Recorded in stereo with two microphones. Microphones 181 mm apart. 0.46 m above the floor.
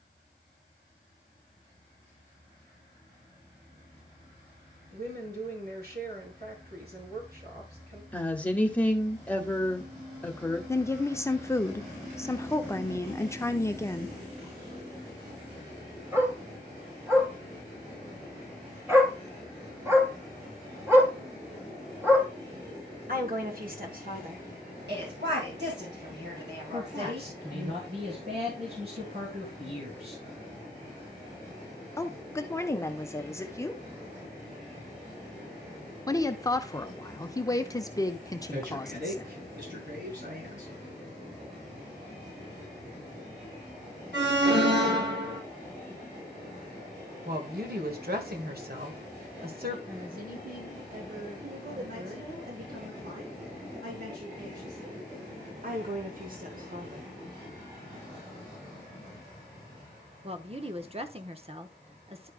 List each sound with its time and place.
4.9 s a woman speaking: 65° right (ahead or behind), 5 m
8.1 s a woman speaking: 5° left (ahead or behind), 1.3 m
10.7 s a woman speaking: 15° left (ahead or behind), 0.7 m
16.1 s a dog barking: 15° right (ahead or behind), 3 m
23.1 s a woman speaking: 55° right (ahead or behind), 2.0 m
24.9 s a woman speaking: 70° right (ahead or behind), 3.5 m
26.7 s a man speaking: 60° right (ahead or behind), 3 m
32.0 s a woman speaking: 15° left (ahead or behind), 0.9 m
36.1 s a woman speaking: 20° left (ahead or behind), 0.8 m
38.5 s a man speaking: 70° right (ahead or behind), 6 m
44.1 s an alarm: 80° right, 2.5 m
47.2 s a woman speaking: 60° right (ahead or behind), 1.8 m
49.9 s a woman speaking: 55° right (ahead or behind), 2 m
51.4 s a woman speaking: 70° right (ahead or behind), 5 m
55.6 s a woman speaking: 50° right (ahead or behind), 1.1 m
60.2 s a woman speaking: 35° right (ahead or behind), 0.8 m